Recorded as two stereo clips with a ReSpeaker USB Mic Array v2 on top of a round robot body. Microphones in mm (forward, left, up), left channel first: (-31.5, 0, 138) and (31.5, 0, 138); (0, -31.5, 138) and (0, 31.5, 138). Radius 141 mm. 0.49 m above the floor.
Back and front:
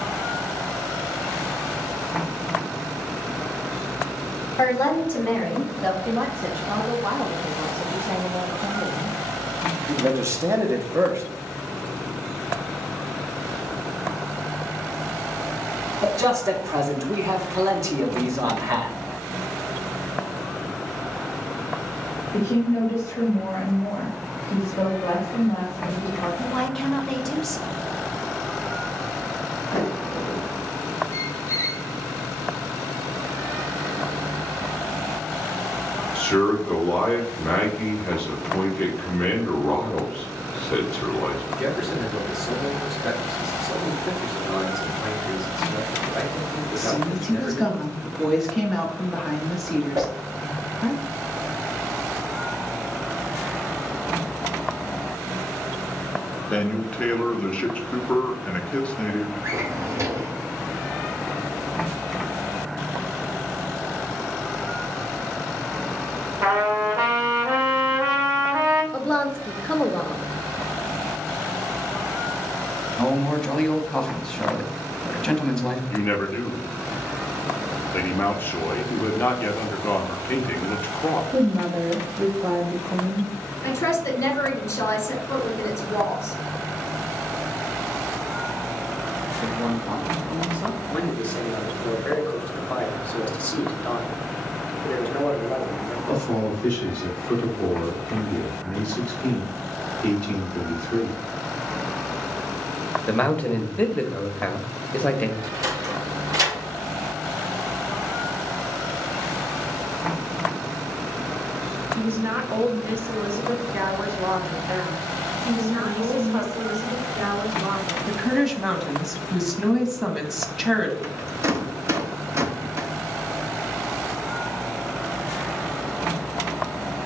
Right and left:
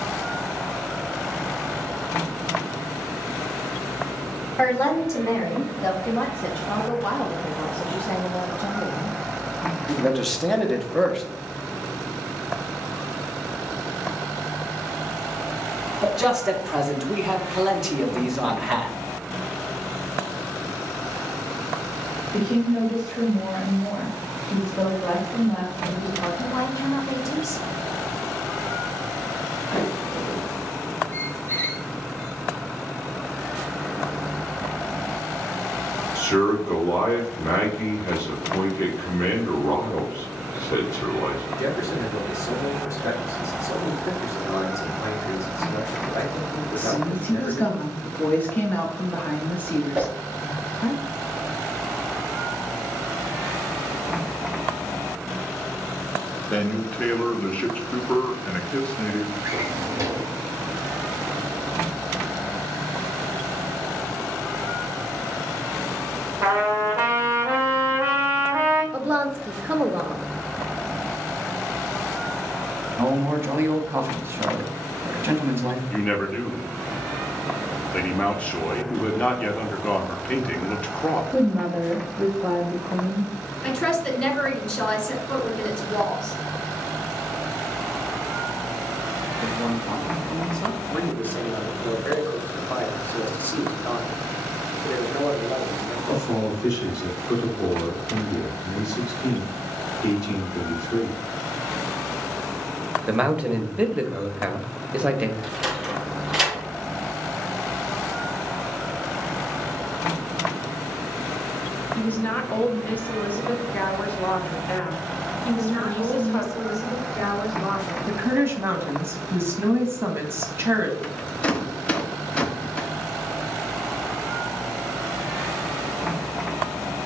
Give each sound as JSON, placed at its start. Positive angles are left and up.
{"t": 4.6, "sound": "a woman speaking", "azimuth_deg": -160, "distance_m": 1.4}
{"t": 6.0, "sound": "a woman speaking", "azimuth_deg": -40, "distance_m": 1.0}
{"t": 9.9, "sound": "a man speaking", "azimuth_deg": -5, "distance_m": 0.9}
{"t": 16.0, "sound": "a man speaking", "azimuth_deg": 10, "distance_m": 1.3}
{"t": 22.3, "sound": "a woman speaking", "azimuth_deg": -145, "distance_m": 1.6}
{"t": 26.4, "sound": "a woman speaking", "azimuth_deg": -100, "distance_m": 1.4}
{"t": 29.7, "sound": "a sliding door", "azimuth_deg": -140, "distance_m": 2.0}
{"t": 31.1, "sound": "a squeak", "azimuth_deg": -145, "distance_m": 0.6}
{"t": 36.1, "sound": "a man speaking", "azimuth_deg": -110, "distance_m": 2.0}
{"t": 41.6, "sound": "a man speaking", "azimuth_deg": -85, "distance_m": 2.0}
{"t": 46.8, "sound": "a woman speaking", "azimuth_deg": -85, "distance_m": 1.1}
{"t": 50.0, "sound": "a whoosh", "azimuth_deg": 15, "distance_m": 0.9}
{"t": 56.5, "sound": "a man speaking", "azimuth_deg": -135, "distance_m": 0.9}
{"t": 59.4, "sound": "a drawer", "azimuth_deg": 45, "distance_m": 0.5}
{"t": 66.4, "sound": "a trumpet", "azimuth_deg": 35, "distance_m": 1.3}
{"t": 68.9, "sound": "a woman speaking", "azimuth_deg": 115, "distance_m": 0.8}
{"t": 73.0, "sound": "a man speaking", "azimuth_deg": 100, "distance_m": 1.0}
{"t": 75.9, "sound": "a man speaking", "azimuth_deg": -145, "distance_m": 0.9}
{"t": 81.3, "sound": "a woman speaking", "azimuth_deg": 30, "distance_m": 1.4}
{"t": 83.6, "sound": "a woman speaking", "azimuth_deg": -155, "distance_m": 2.5}
{"t": 89.4, "sound": "a man speaking", "azimuth_deg": -30, "distance_m": 1.1}
{"t": 90.9, "sound": "a man speaking", "azimuth_deg": -130, "distance_m": 1.1}
{"t": 96.1, "sound": "a man speaking", "azimuth_deg": -115, "distance_m": 3.0}
{"t": 103.1, "sound": "a man speaking", "azimuth_deg": 140, "distance_m": 0.9}
{"t": 105.4, "sound": "a sliding door", "azimuth_deg": 10, "distance_m": 1.2}
{"t": 112.0, "sound": "a woman speaking", "azimuth_deg": -35, "distance_m": 1.0}
{"t": 115.5, "sound": "a woman speaking", "azimuth_deg": 5, "distance_m": 2.5}
{"t": 118.1, "sound": "a woman speaking", "azimuth_deg": 80, "distance_m": 1.1}
{"t": 121.0, "sound": "a rattle", "azimuth_deg": -25, "distance_m": 0.7}